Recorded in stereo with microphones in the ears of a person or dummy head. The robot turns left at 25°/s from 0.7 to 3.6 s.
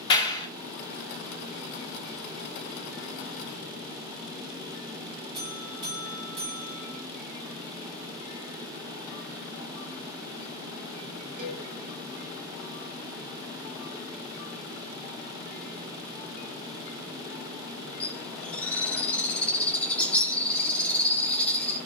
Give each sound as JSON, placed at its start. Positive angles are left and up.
{"t": 0.1, "sound": "a clap", "side_deg": 35, "distance_m": 2.0}
{"t": 5.3, "sound": "a buzzer", "side_deg": -25, "distance_m": 2.0}
{"t": 11.4, "sound": "a cowbell", "side_deg": -35, "distance_m": 2.0}
{"t": 18.0, "sound": "a bird", "side_deg": 15, "distance_m": 3.0}